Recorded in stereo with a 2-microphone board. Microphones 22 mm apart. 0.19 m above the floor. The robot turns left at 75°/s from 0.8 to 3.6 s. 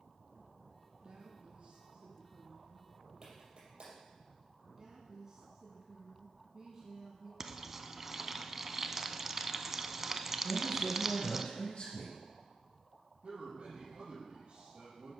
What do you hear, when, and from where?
1.0 s a woman speaking: 55° right, 1.8 m; by 3.1 s 150° left, 1.8 m
3.2 s a clap: 30° right (ahead or behind), 5 m; by 3.9 s 60° right (ahead or behind), 5 m
4.8 s a woman speaking: 30° right (ahead or behind), 2 m
7.4 s frying: 15° right (ahead or behind), 0.5 m
10.4 s a man speaking: 55° left (ahead or behind), 3 m
13.2 s a man speaking: 65° right (ahead or behind), 4 m